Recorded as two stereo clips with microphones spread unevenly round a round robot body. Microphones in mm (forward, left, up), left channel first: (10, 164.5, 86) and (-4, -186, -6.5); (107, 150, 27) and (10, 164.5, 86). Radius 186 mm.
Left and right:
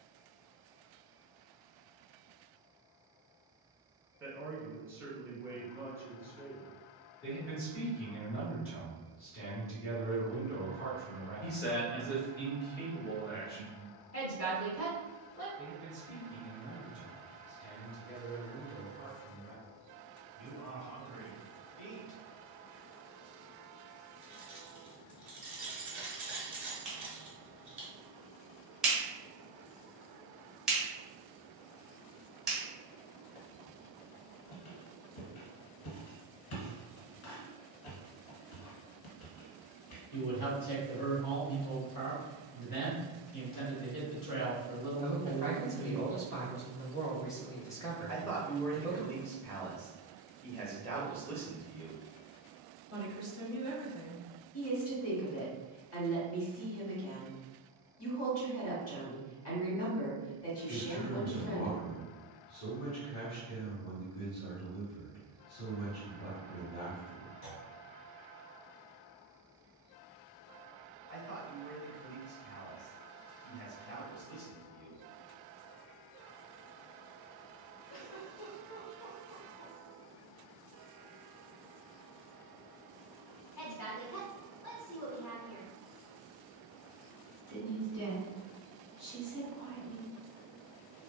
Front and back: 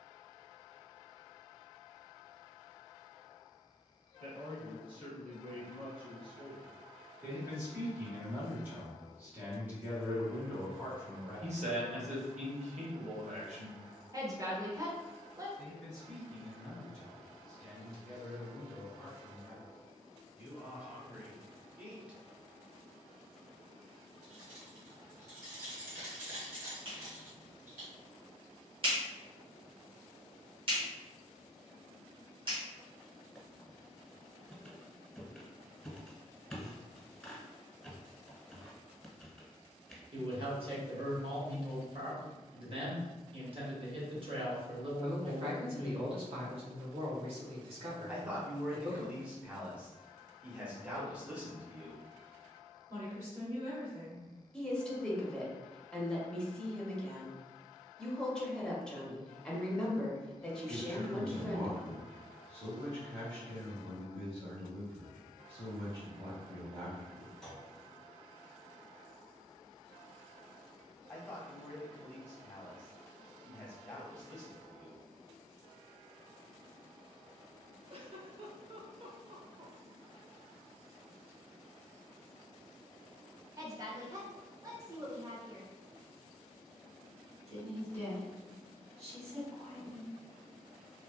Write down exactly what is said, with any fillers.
That argument certainly weighed much in his favor. They had been speaking in another tone, standing together at a window apart from the He rest. said, as if incapable of action. Heads badly cut. What? They had been speaking in another tone, standing together at a window apart from the rest. You are hungry. Eat. He would help take the herd home, he told Carl. Then he intended to hit the trail for little, Moon, the fragments of the oldest Bibles in the world recently discovered. I thought you were in the Caliph's palace. He has doubtless listened to you. Monte Cristo knew everything. He is to think of it, and let me see him again. You hold your head up, Johnny, and remember that you if shan't want to friend. Welcome, so much cash down when the goods are delivered, so much in blackmail afterward. I thought you were in the Caliph's palace. He has doubtless listened to you. Heads badly cut. Let's see what we have here. Sydney's dead, she said quietly.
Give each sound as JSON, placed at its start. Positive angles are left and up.
{"t": 4.2, "sound": "a man speaking", "azimuth_deg": -145, "distance_m": 1.2}
{"t": 7.2, "sound": "a man speaking", "azimuth_deg": 50, "distance_m": 1.6}
{"t": 11.4, "sound": "a man speaking", "azimuth_deg": 155, "distance_m": 1.0}
{"t": 14.1, "sound": "a woman speaking", "azimuth_deg": 75, "distance_m": 1.0}
{"t": 15.6, "sound": "a man speaking", "azimuth_deg": 25, "distance_m": 1.9}
{"t": 20.4, "sound": "a man speaking", "azimuth_deg": 55, "distance_m": 1.3}
{"t": 24.2, "sound": "keys jangling", "azimuth_deg": -165, "distance_m": 1.2}
{"t": 26.9, "sound": "a clap", "azimuth_deg": -140, "distance_m": 1.0}
{"t": 33.4, "sound": "a squeak", "azimuth_deg": 80, "distance_m": 1.2}
{"t": 40.1, "sound": "a man speaking", "azimuth_deg": 115, "distance_m": 1.5}
{"t": 45.0, "sound": "a man speaking", "azimuth_deg": -165, "distance_m": 0.9}
{"t": 48.1, "sound": "a man speaking", "azimuth_deg": -25, "distance_m": 1.0}
{"t": 52.9, "sound": "a woman speaking", "azimuth_deg": 75, "distance_m": 1.5}
{"t": 54.5, "sound": "a woman speaking", "azimuth_deg": 30, "distance_m": 1.2}
{"t": 60.7, "sound": "a man speaking", "azimuth_deg": 120, "distance_m": 1.4}
{"t": 67.4, "sound": "a clunk", "azimuth_deg": 30, "distance_m": 1.1}
{"t": 71.1, "sound": "a man speaking", "azimuth_deg": 40, "distance_m": 1.8}
{"t": 77.9, "sound": "a giggle", "azimuth_deg": 115, "distance_m": 0.9}
{"t": 83.6, "sound": "a woman speaking", "azimuth_deg": 80, "distance_m": 1.1}
{"t": 87.5, "sound": "a woman speaking", "azimuth_deg": 135, "distance_m": 2.0}